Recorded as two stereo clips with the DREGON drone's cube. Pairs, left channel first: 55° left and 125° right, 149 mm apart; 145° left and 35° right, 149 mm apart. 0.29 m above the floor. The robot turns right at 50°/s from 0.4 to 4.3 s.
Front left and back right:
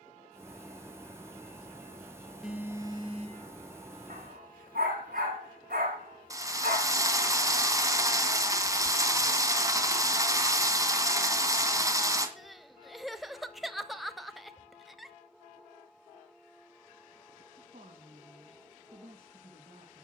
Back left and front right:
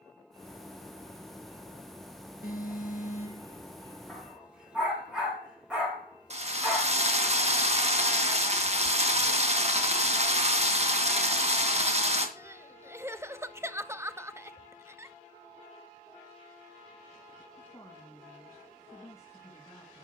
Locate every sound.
2.4 s an alarm: 145° left, 4 m; by 3.6 s 155° right, 4 m
4.1 s a dog barking: 130° right, 4.5 m; by 7.0 s 120° right, 4.5 m
6.3 s a drill: 60° right, 2.5 m
12.4 s crying: 35° right, 0.8 m
17.6 s a woman speaking: 150° right, 2.5 m